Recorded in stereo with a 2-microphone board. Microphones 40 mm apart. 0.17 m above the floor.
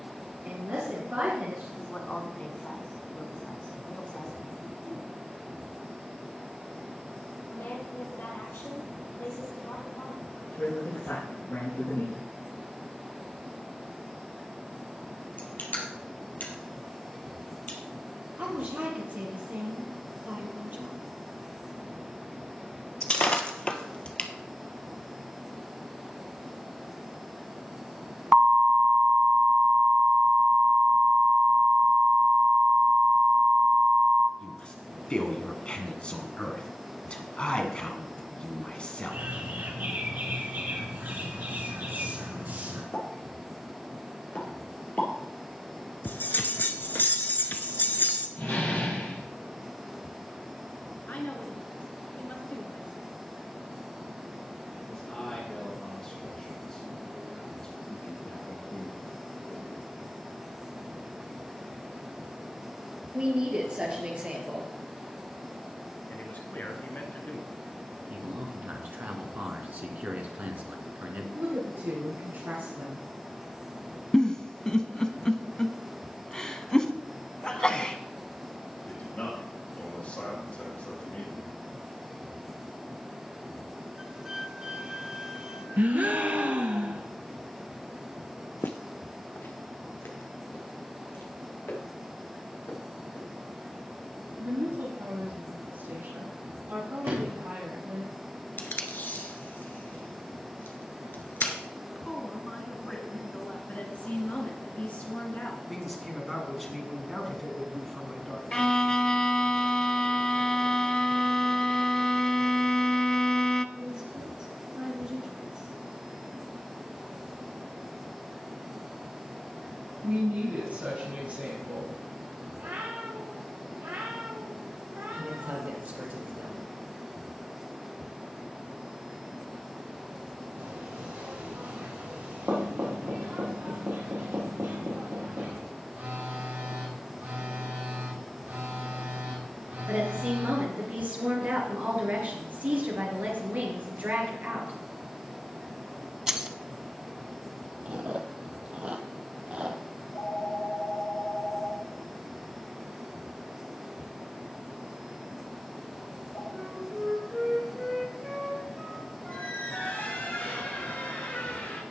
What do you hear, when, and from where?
0.5 s a woman speaking: 55° right (ahead or behind), 3 m
1.8 s a woman speaking: 35° left (ahead or behind), 1.9 m
7.5 s a woman speaking: 65° left (ahead or behind), 5 m
10.3 s a man speaking: 70° left (ahead or behind), 5 m
15.4 s crushing: 45° left (ahead or behind), 3 m
18.4 s a woman speaking: 45° right (ahead or behind), 4.5 m
23.0 s breaking glass: 35° left (ahead or behind), 1.2 m
28.3 s an alarm: 25° right (ahead or behind), 0.8 m
34.4 s a woman speaking: 30° left (ahead or behind), 1.7 m
39.1 s a bird: 60° right (ahead or behind), 6.5 m
42.9 s a pop: 50° left (ahead or behind), 2.5 m
46.0 s a bell: 60° left (ahead or behind), 0.9 m
48.4 s a door slam: 60° left (ahead or behind), 4 m
51.1 s a woman speaking: 55° left (ahead or behind), 2 m
54.9 s a man speaking: 25° left (ahead or behind), 4.5 m
57.9 s a man speaking: 70° left (ahead or behind), 7.5 m
63.1 s a woman speaking: 30° right (ahead or behind), 3 m
66.1 s a man speaking: 50° left (ahead or behind), 2 m
68.1 s a man speaking: 45° right (ahead or behind), 1.7 m
71.3 s a woman speaking: 70° right (ahead or behind), 4 m
74.1 s a giggle: 20° left (ahead or behind), 0.9 m
77.4 s a sneeze: 25° left (ahead or behind), 1.0 m
78.8 s a man speaking: 40° left (ahead or behind), 6 m
84.0 s a flute: 20° right (ahead or behind), 0.8 m
85.8 s a gasp: 45° right (ahead or behind), 1.0 m
88.6 s footsteps: 70° left (ahead or behind), 0.8 m; by 93.2 s 65° left (ahead or behind), 6 m
94.4 s a woman speaking: 80° right, 7.5 m
97.1 s a sliding door: 85° right, 3.5 m
98.6 s tape being pulled: 65° left (ahead or behind), 1.5 m
102.0 s a woman speaking: 15° left (ahead or behind), 2 m
103.7 s a woman speaking: 40° left (ahead or behind), 2.5 m
105.7 s a man speaking: centre (ahead or behind), 1.9 m
108.5 s a violin: 20° left (ahead or behind), 0.5 m
113.8 s a woman speaking: 20° right (ahead or behind), 3.5 m
120.0 s a woman speaking: 45° right (ahead or behind), 5.5 m
122.6 s a cat meowing: 80° right, 5 m
125.1 s a man speaking: 55° right (ahead or behind), 4 m
130.6 s knocking: 75° right (ahead or behind), 4.5 m
135.9 s a phone buzzing: 60° right (ahead or behind), 5.5 m
139.9 s a woman speaking: 50° right (ahead or behind), 3.5 m
146.3 s keys jangling: 15° right (ahead or behind), 0.7 m
147.8 s chewing: 35° right (ahead or behind), 1.0 m
149.9 s a phone ringing: 80° left, 4.5 m
156.5 s a flute: 5° right (ahead or behind), 3 m
159.3 s a squeak: 60° left (ahead or behind), 6.5 m